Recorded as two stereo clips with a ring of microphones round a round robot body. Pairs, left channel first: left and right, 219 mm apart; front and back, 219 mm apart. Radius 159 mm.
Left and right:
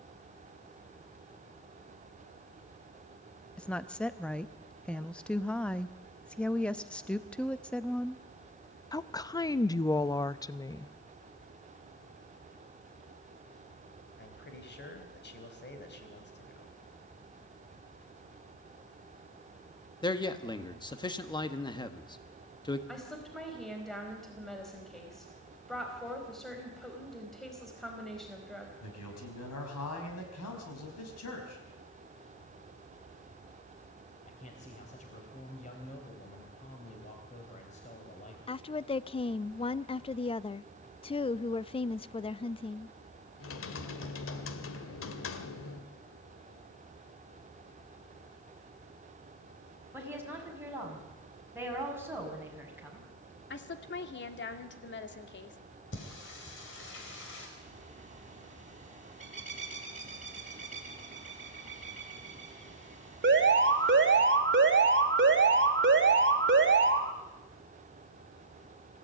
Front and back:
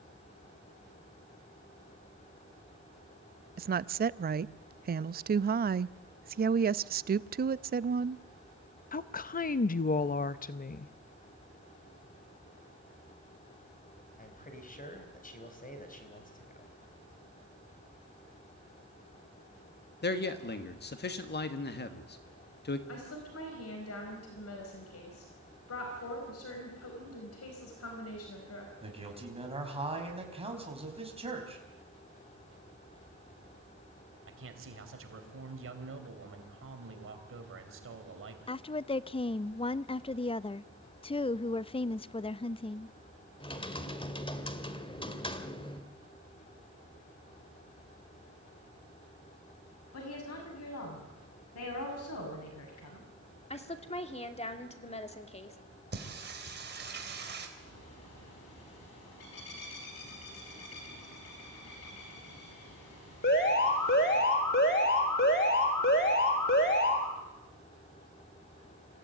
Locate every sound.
3.6 s a woman speaking: 175° left, 0.5 m
8.9 s a woman speaking: 25° left, 0.6 m
14.2 s a man speaking: 50° left, 4 m
20.0 s a man speaking: 25° left, 1.5 m
22.9 s a woman speaking: straight ahead, 5 m
28.8 s a man speaking: 115° left, 4.5 m
34.3 s a man speaking: 160° left, 3.5 m
38.5 s a woman speaking: 45° left, 0.5 m
43.4 s typing on a keyboard: 70° left, 1.8 m
49.9 s a woman speaking: 10° right, 7 m
53.5 s a woman speaking: 60° left, 2.5 m
55.9 s singing: 140° left, 4 m
57.6 s a bird: 35° right, 5 m
63.2 s an alarm: 55° right, 2.5 m